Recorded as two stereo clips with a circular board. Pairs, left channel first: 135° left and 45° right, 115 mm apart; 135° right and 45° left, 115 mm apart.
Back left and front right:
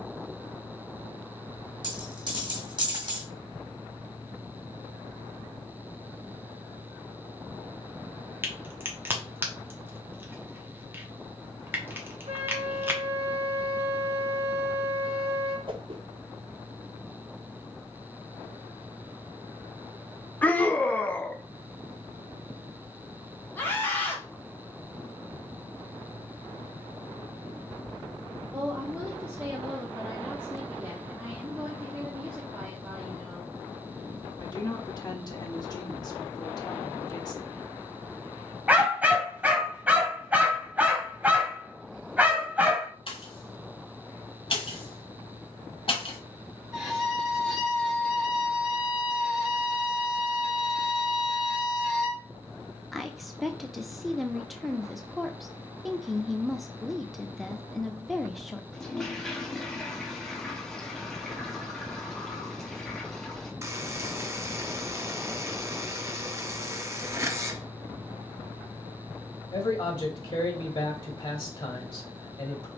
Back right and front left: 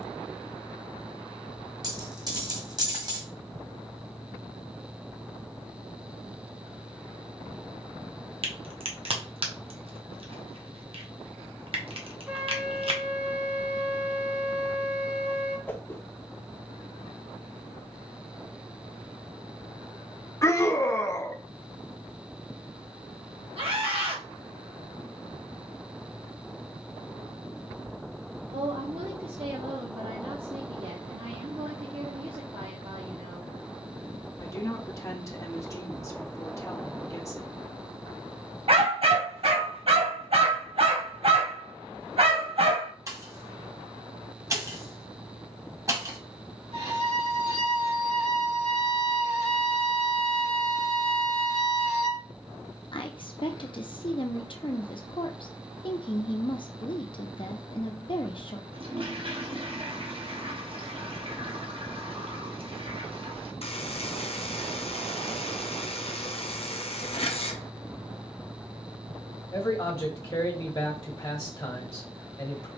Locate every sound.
1.8 s a dropped coin: straight ahead, 2 m
8.4 s a crack: 25° left, 1.1 m
12.3 s a flute: 30° right, 1.4 m
15.7 s a whoosh: 65° right, 0.7 m
20.4 s a scream: 165° right, 0.8 m
23.6 s a scream: 65° left, 1.9 m
28.5 s a woman speaking: 25° left, 1.2 m
34.4 s a woman speaking: 170° left, 1.1 m
38.7 s a dog barking: 30° left, 1.0 m
43.1 s a pop: 105° left, 1.4 m
46.7 s a violin: 40° left, 2.5 m
52.9 s a woman speaking: 135° right, 0.8 m
58.7 s a toilet flushing: 50° left, 1.2 m
63.6 s a buzzer: 110° right, 0.7 m
69.5 s a man speaking: 170° left, 1.3 m